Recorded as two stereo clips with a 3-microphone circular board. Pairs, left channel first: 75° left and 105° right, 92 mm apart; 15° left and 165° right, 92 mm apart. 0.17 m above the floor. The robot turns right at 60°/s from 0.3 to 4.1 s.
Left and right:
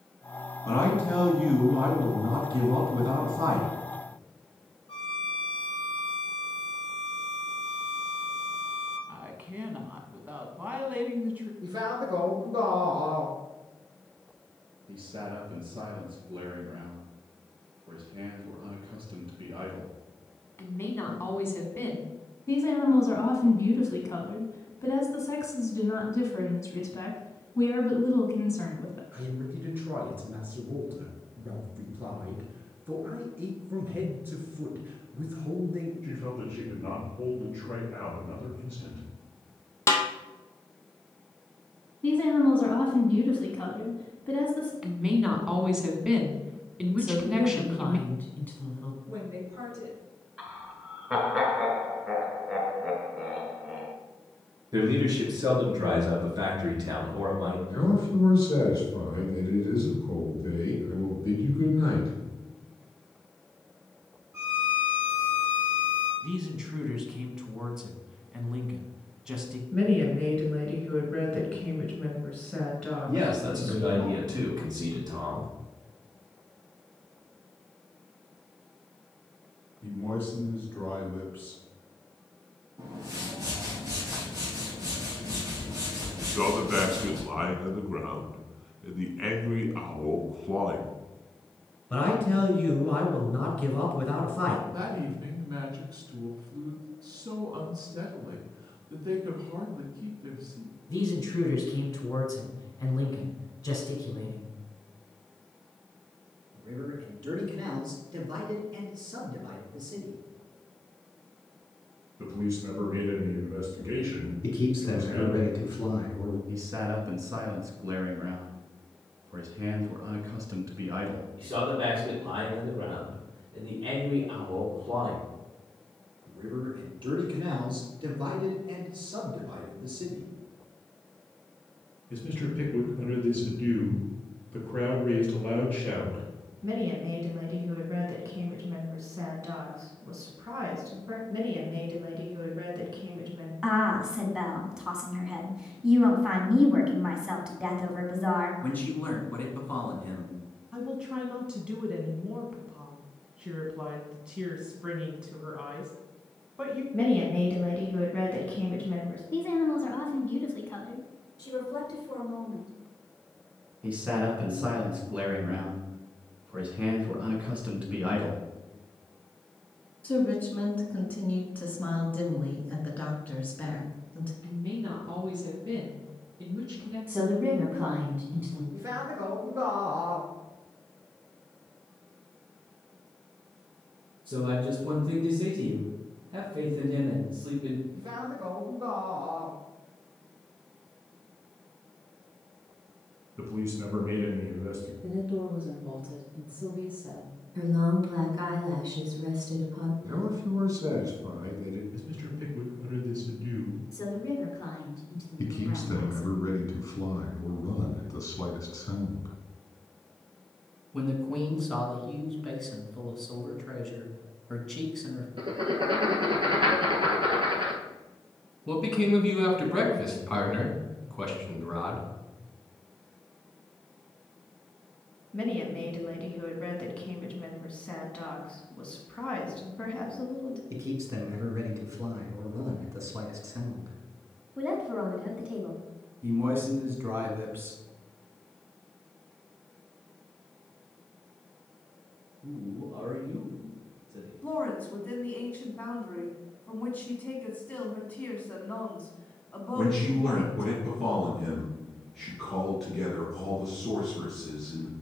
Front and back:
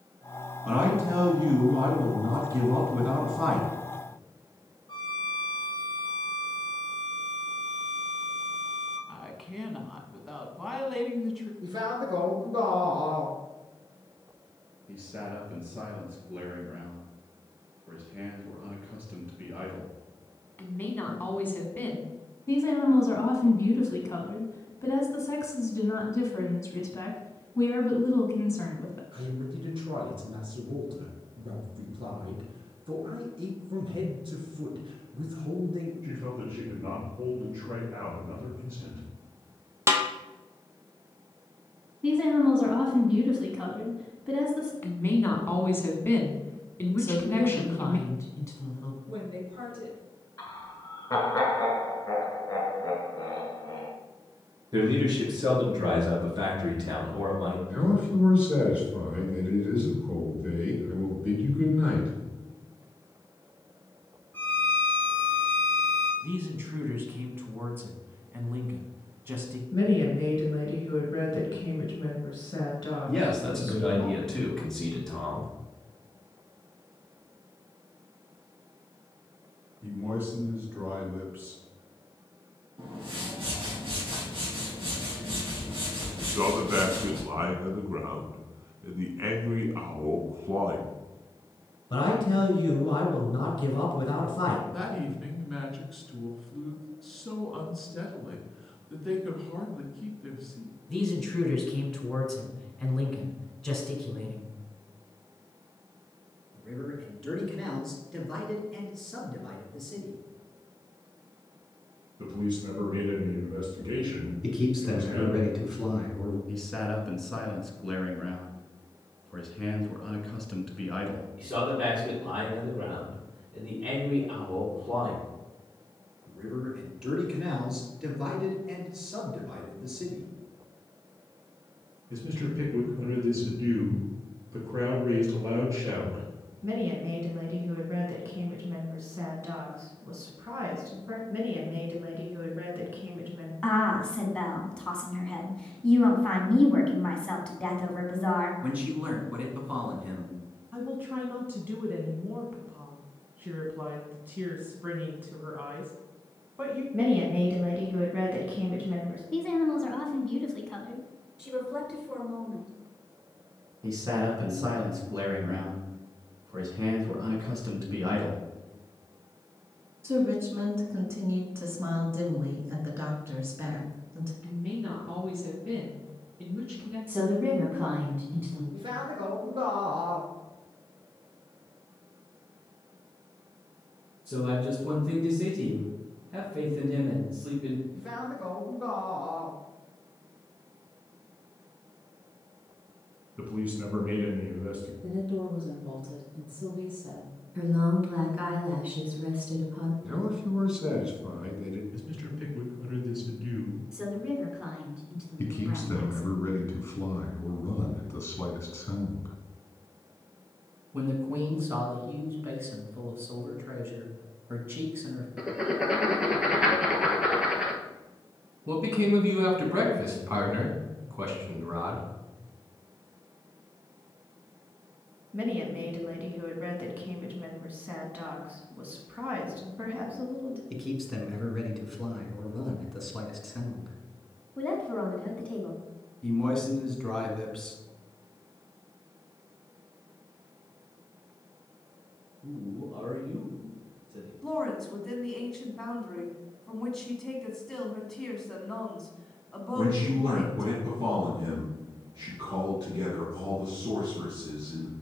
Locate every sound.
0.7 s a man speaking: 115° left, 3 m; by 3.7 s 60° right, 3 m
4.9 s a violin: 50° left, 0.8 m
9.1 s a woman speaking: 80° right, 1.0 m
11.6 s a man speaking: 135° right, 2.5 m
14.9 s a man speaking: 95° right, 2.5 m
20.6 s a woman speaking: 60° left, 1.2 m
22.5 s a woman speaking: 45° left, 1.4 m
29.1 s a man speaking: 170° right, 2 m
36.0 s a man speaking: 145° left, 3 m
39.9 s a snare drum: 135° left, 0.8 m
42.0 s a woman speaking: 125° left, 1.3 m
44.8 s a woman speaking: 25° right, 1.2 m
47.0 s a woman speaking: 20° left, 1.3 m
49.1 s a woman speaking: 155° right, 3 m
50.4 s laughter: 30° right, 1.7 m
54.7 s a man speaking: 135° right, 3 m
57.7 s a man speaking: 120° left, 3 m
64.3 s a violin: 50° right, 1.8 m
66.2 s a man speaking: straight behind, 1.1 m
69.7 s a woman speaking: 15° right, 1.5 m
73.1 s a man speaking: 70° right, 2.5 m
79.8 s a man speaking: 135° left, 2.5 m
82.8 s a whoosh: 155° right, 3 m
86.2 s a man speaking: 170° left, 1.1 m
91.9 s a man speaking: 10° right, 1.5 m
94.7 s a woman speaking: 70° right, 1.8 m
100.9 s a man speaking: 100° left, 1.9 m
106.5 s a man speaking: 70° right, 2.5 m
112.2 s a man speaking: 155° right, 3 m
114.4 s a man speaking: 110° left, 1.3 m
116.5 s a man speaking: 70° right, 1.5 m
121.4 s a man speaking: 100° right, 3.5 m
126.2 s a man speaking: 80° right, 3 m
132.1 s a man speaking: 145° left, 3 m
136.6 s a woman speaking: 130° right, 1.9 m
141.3 s a woman speaking: 100° right, 2 m
143.6 s a woman speaking: 40° right, 1.4 m
148.6 s a man speaking: 130° left, 1.7 m
150.7 s a woman speaking: 165° right, 1.0 m
156.9 s a woman speaking: 135° left, 1.3 m
159.3 s a woman speaking: 90° left, 1.3 m
161.4 s a woman speaking: 115° left, 2.5 m
163.8 s a man speaking: 170° right, 2 m
170.0 s a woman speaking: 140° left, 1.8 m
174.4 s a woman speaking: 100° right, 2 m
177.1 s a woman speaking: 140° right, 1.7 m
178.7 s a man speaking: 160° right, 2 m
184.2 s a man speaking: 90° right, 2.5 m
187.9 s a man speaking: 80° right, 2.5 m
193.4 s a man speaking: 110° right, 1.2 m
195.0 s a woman speaking: straight behind, 3 m
197.6 s a woman speaking: 100° right, 2 m
200.0 s a man speaking: 85° right, 1.2 m
201.9 s a man speaking: 80° right, 2 m
203.9 s a woman speaking: 115° left, 2 m
205.4 s a man speaking: 60° left, 1.6 m
210.9 s a man speaking: 160° left, 1.4 m
215.4 s writing: 85° right, 1.2 m
218.7 s a man speaking: 160° left, 1.7 m
225.3 s a woman speaking: 140° left, 1.5 m
230.7 s a man speaking: 75° right, 1.4 m
234.6 s a woman speaking: 45° right, 1.5 m
236.2 s a man speaking: 60° right, 1.3 m
242.4 s a man speaking: 155° right, 3 m
244.4 s a woman speaking: 95° left, 1.4 m
249.8 s a man speaking: 165° left, 3 m